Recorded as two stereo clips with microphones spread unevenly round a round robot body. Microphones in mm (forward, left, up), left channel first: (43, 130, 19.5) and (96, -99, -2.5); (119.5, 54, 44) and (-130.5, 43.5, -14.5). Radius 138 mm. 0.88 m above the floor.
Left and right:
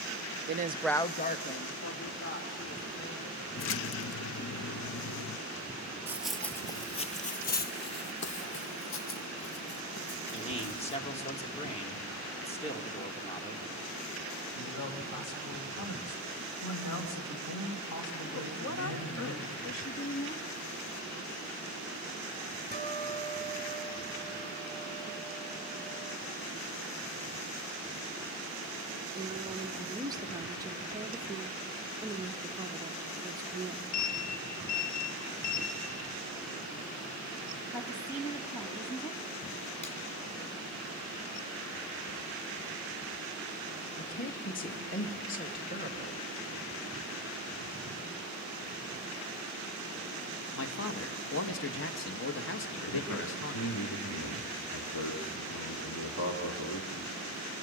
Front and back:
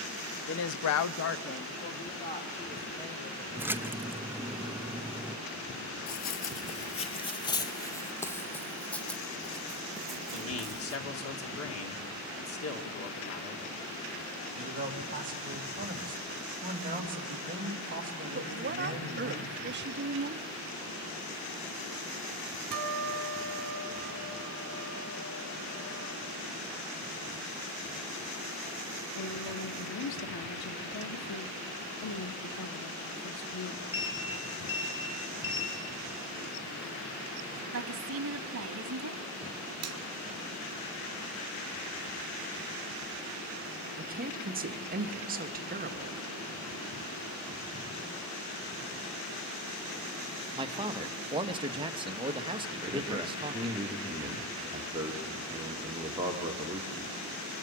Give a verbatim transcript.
Then his brow darkened. It gained several cents of grain. Still, the door could not open. The development classical funds to announce the only possible way to what on earth is she doing that? They were only convinced to her to prepare the food and leave the corridor for its meal. Like a senior play, isn't it? I can't consider anything so terrible. My father, or Mister Jackson, or the housekeeper did hear us talking.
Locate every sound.
0.5 s a woman speaking: 55° right, 0.7 m; by 3.5 s 70° left, 4 m
3.5 s a splash: 115° left, 0.6 m
6.1 s running footsteps: 5° left, 1.2 m; by 11.0 s 90° left, 4 m
10.3 s a man speaking: 35° left, 2.5 m
14.6 s a man speaking: 125° left, 3.5 m
18.4 s a woman speaking: 145° left, 1.0 m
22.7 s a guitar: 160° left, 2 m
29.1 s a woman speaking: 10° right, 1.3 m
33.9 s a sliding door: 100° left, 2.5 m
37.7 s a woman speaking: 175° left, 1.9 m
39.8 s a finger snap: 175° left, 2.5 m
44.0 s a woman speaking: 155° left, 1.3 m
50.5 s a man speaking: 130° left, 1.2 m
52.9 s a man speaking: 110° left, 2.5 m